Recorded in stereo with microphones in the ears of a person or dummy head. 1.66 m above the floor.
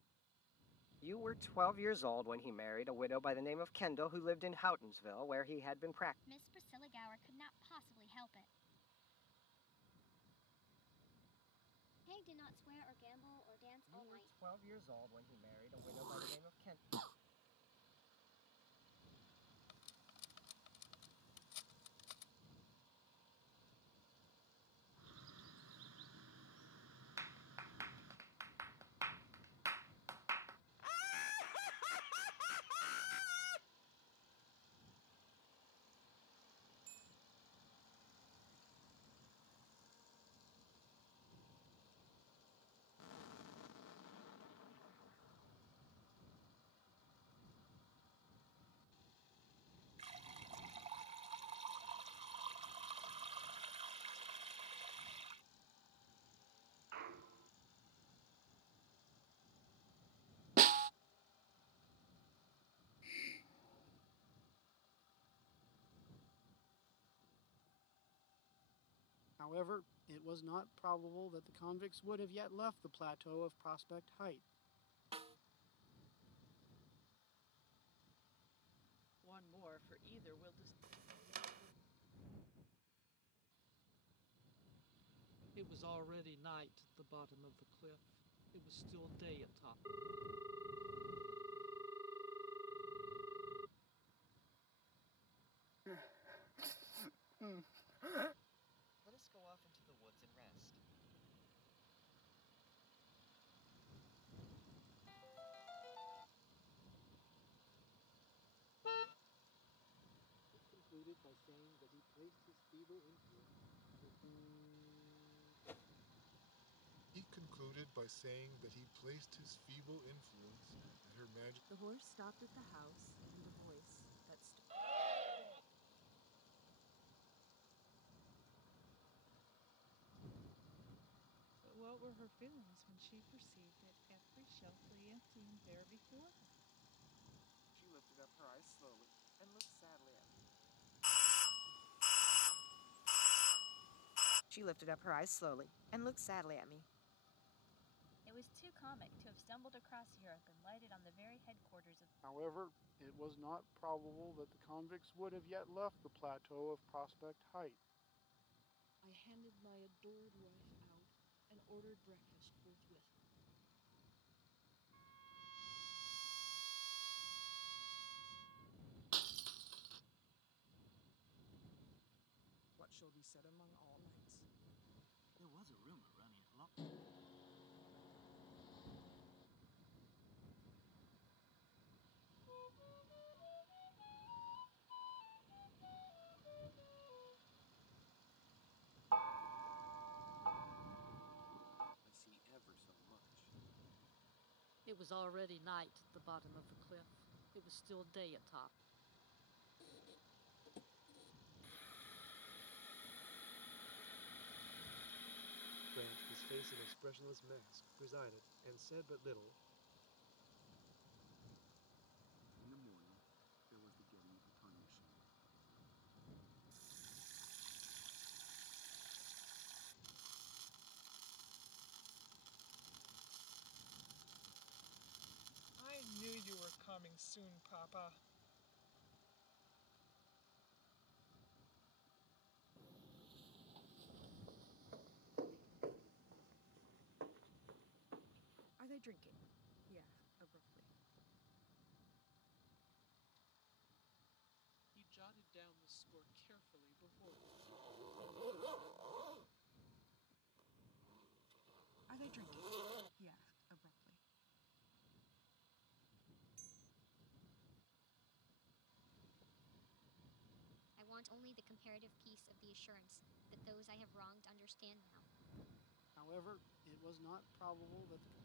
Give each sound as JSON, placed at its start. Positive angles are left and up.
{"t": 1.0, "sound": "a man speaking", "side_deg": 15}
{"t": 6.3, "sound": "a woman speaking", "side_deg": 10}
{"t": 12.1, "sound": "a woman speaking", "side_deg": 45}
{"t": 13.9, "sound": "a man speaking", "side_deg": -50}
{"t": 15.8, "sound": "throat clearing", "side_deg": -75}
{"t": 19.7, "sound": "cutlery clinking", "side_deg": 70}
{"t": 25.0, "sound": "a bird", "side_deg": -80}
{"t": 27.2, "sound": "a clap", "side_deg": -15}
{"t": 30.8, "sound": "laughter", "side_deg": 55}
{"t": 36.9, "sound": "a bell", "side_deg": -70}
{"t": 43.0, "sound": "an explosion", "side_deg": 80}
{"t": 50.0, "sound": "a running tap", "side_deg": -35}
{"t": 56.9, "sound": "a clunk", "side_deg": -55}
{"t": 60.6, "sound": "a snare drum", "side_deg": -45}
{"t": 63.0, "sound": "a hiss", "side_deg": 35}
{"t": 69.4, "sound": "a man speaking", "side_deg": 55}
{"t": 75.1, "sound": "a snare drum", "side_deg": -30}
{"t": 79.2, "sound": "a woman speaking", "side_deg": 15}
{"t": 80.8, "sound": "a crack", "side_deg": -45}
{"t": 85.5, "sound": "a man speaking", "side_deg": -60}
{"t": 89.8, "sound": "a ringtone", "side_deg": -15}
{"t": 95.9, "sound": "crying", "side_deg": -15}
{"t": 99.0, "sound": "a man speaking", "side_deg": 0}
{"t": 105.1, "sound": "a piano", "side_deg": 10}
{"t": 108.8, "sound": "a car horn", "side_deg": 65}
{"t": 110.5, "sound": "a man speaking", "side_deg": 25}
{"t": 114.2, "sound": "a guitar", "side_deg": 80}
{"t": 115.7, "sound": "a whoosh", "side_deg": 15}
{"t": 117.1, "sound": "a man speaking", "side_deg": -85}
{"t": 121.7, "sound": "a woman speaking", "side_deg": -65}
{"t": 124.7, "sound": "a shout", "side_deg": -35}
{"t": 131.6, "sound": "a woman speaking", "side_deg": -40}
{"t": 137.8, "sound": "a man speaking", "side_deg": 25}
{"t": 139.6, "sound": "a finger snap", "side_deg": 55}
{"t": 141.0, "sound": "a doorbell", "side_deg": 40}
{"t": 144.5, "sound": "a man speaking", "side_deg": 50}
{"t": 148.3, "sound": "a woman speaking", "side_deg": 15}
{"t": 152.2, "sound": "a man speaking", "side_deg": 0}
{"t": 159.0, "sound": "a woman speaking", "side_deg": -45}
{"t": 164.9, "sound": "a trumpet", "side_deg": -75}
{"t": 169.1, "sound": "breaking glass", "side_deg": -75}
{"t": 172.8, "sound": "a woman speaking", "side_deg": 65}
{"t": 175.4, "sound": "a man speaking", "side_deg": -30}
{"t": 176.8, "sound": "a microwave", "side_deg": 25}
{"t": 182.5, "sound": "a flute", "side_deg": 40}
{"t": 189.1, "sound": "a bell", "side_deg": -85}
{"t": 192.1, "sound": "a man speaking", "side_deg": 45}
{"t": 194.9, "sound": "a man speaking", "side_deg": -60}
{"t": 199.8, "sound": "a squeak", "side_deg": 45}
{"t": 201.6, "sound": "a hiss", "side_deg": 10}
{"t": 205.9, "sound": "a man speaking", "side_deg": -80}
{"t": 212.6, "sound": "a man speaking", "side_deg": -80}
{"t": 216.7, "sound": "a running tap", "side_deg": -65}
{"t": 220.0, "sound": "frying", "side_deg": -80}
{"t": 225.8, "sound": "a woman speaking", "side_deg": 40}
{"t": 232.8, "sound": "footsteps", "side_deg": -15}
{"t": 238.8, "sound": "a woman speaking", "side_deg": -50}
{"t": 244.9, "sound": "a woman speaking", "side_deg": 60}
{"t": 247.2, "sound": "a zipper", "side_deg": -30}
{"t": 252.1, "sound": "a woman speaking", "side_deg": -85}
{"t": 256.6, "sound": "a bell", "side_deg": -55}
{"t": 261.0, "sound": "a woman speaking", "side_deg": -75}
{"t": 266.2, "sound": "a man speaking", "side_deg": 65}